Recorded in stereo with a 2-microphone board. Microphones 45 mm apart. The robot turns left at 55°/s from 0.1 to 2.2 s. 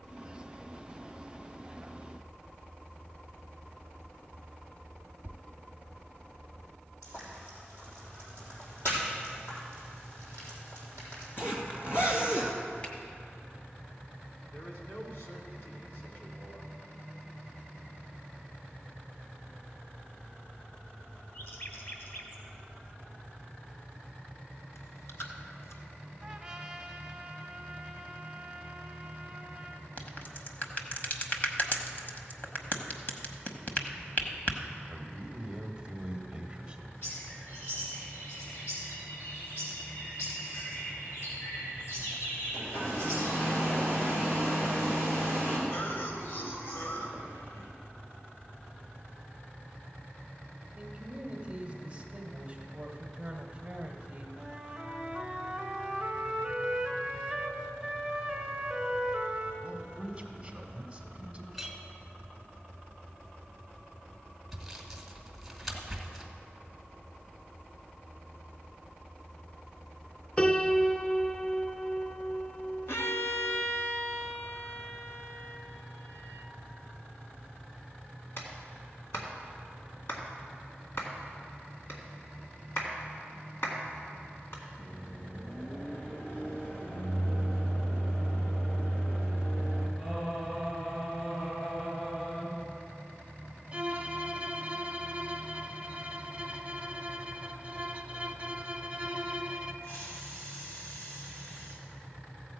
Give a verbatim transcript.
In communities distinguished for fraternal charity, what bridge construction into?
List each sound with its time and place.
5.2 s tapping: 50° right (ahead or behind), 0.8 m
7.0 s frying: 80° left, 3.5 m
11.4 s a zipper: 50° left (ahead or behind), 2 m
12.8 s a finger snap: 30° left (ahead or behind), 1.5 m
14.5 s a man speaking: 65° left (ahead or behind), 2 m
21.3 s a bird: 65° left (ahead or behind), 1.9 m
24.8 s chewing: 80° left, 1.3 m
26.2 s a trumpet: 15° right (ahead or behind), 0.9 m
30.0 s a crack: 45° left (ahead or behind), 1.0 m
34.9 s a man speaking: 20° right (ahead or behind), 0.9 m
37.0 s a bird: 80° left, 4.5 m
42.5 s a hair dryer: 70° left (ahead or behind), 5 m
45.7 s a cough: 65° left (ahead or behind), 3 m
50.8 s a man speaking: 25° right (ahead or behind), 1.2 m
54.4 s a flute: 5° right (ahead or behind), 1.2 m
59.6 s a man speaking: 20° right (ahead or behind), 1.5 m
61.5 s a clink: 5° left (ahead or behind), 1.6 m
64.5 s sawing: centre (ahead or behind), 1.6 m
70.4 s a piano: 25° left (ahead or behind), 0.5 m
72.9 s a violin: 75° left (ahead or behind), 1.0 m
78.4 s a clap: 60° left (ahead or behind), 2.0 m
84.8 s a microwave: 55° left (ahead or behind), 2.5 m
90.0 s singing: 25° left (ahead or behind), 4 m
93.7 s a violin: 30° right (ahead or behind), 0.5 m
99.8 s a hiss: 50° left (ahead or behind), 1.8 m